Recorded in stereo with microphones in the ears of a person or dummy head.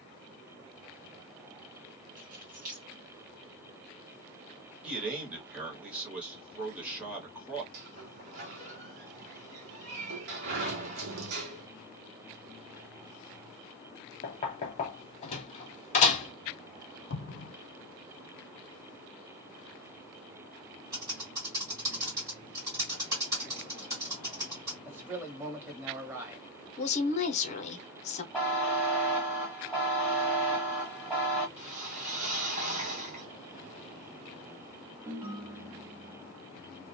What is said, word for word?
He had aimed apparently so as to throw the shot across. The thrilling moment had now arrived. Well, she might certainly. So.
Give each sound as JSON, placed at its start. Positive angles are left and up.
{"t": 2.2, "sound": "keys jangling", "side_deg": -45, "distance_m": 0.7}
{"t": 4.8, "sound": "a man speaking", "side_deg": -15, "distance_m": 0.9}
{"t": 7.7, "sound": "a sliding door", "side_deg": -55, "distance_m": 1.0}
{"t": 14.2, "sound": "knocking", "side_deg": 30, "distance_m": 1.0}
{"t": 17.1, "sound": "an explosion", "side_deg": 55, "distance_m": 0.6}
{"t": 20.9, "sound": "typing on a keyboard", "side_deg": -10, "distance_m": 1.5}
{"t": 24.9, "sound": "a man speaking", "side_deg": -20, "distance_m": 0.9}
{"t": 26.8, "sound": "a woman speaking", "side_deg": 35, "distance_m": 0.7}
{"t": 28.3, "sound": "a buzzer", "side_deg": 5, "distance_m": 1.1}
{"t": 31.6, "sound": "a whoosh", "side_deg": -40, "distance_m": 1.4}
{"t": 35.0, "sound": "a ringtone", "side_deg": -20, "distance_m": 0.9}